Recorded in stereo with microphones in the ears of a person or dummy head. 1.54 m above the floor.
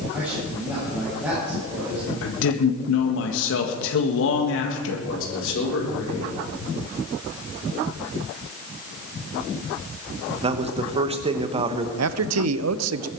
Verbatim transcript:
I should not like that. I didn't know myself till long after. What's the silver green? That was the first thing about her. After tea, Oates suggested.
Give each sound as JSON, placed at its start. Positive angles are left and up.
{"t": 0.1, "sound": "a man speaking", "side_deg": -5, "distance_m": 8.0}
{"t": 2.2, "sound": "a man speaking", "side_deg": 70, "distance_m": 1.6}
{"t": 4.9, "sound": "a man speaking", "side_deg": 70, "distance_m": 4.0}
{"t": 10.4, "sound": "a man speaking", "side_deg": -30, "distance_m": 1.3}
{"t": 12.0, "sound": "a man speaking", "side_deg": -85, "distance_m": 0.8}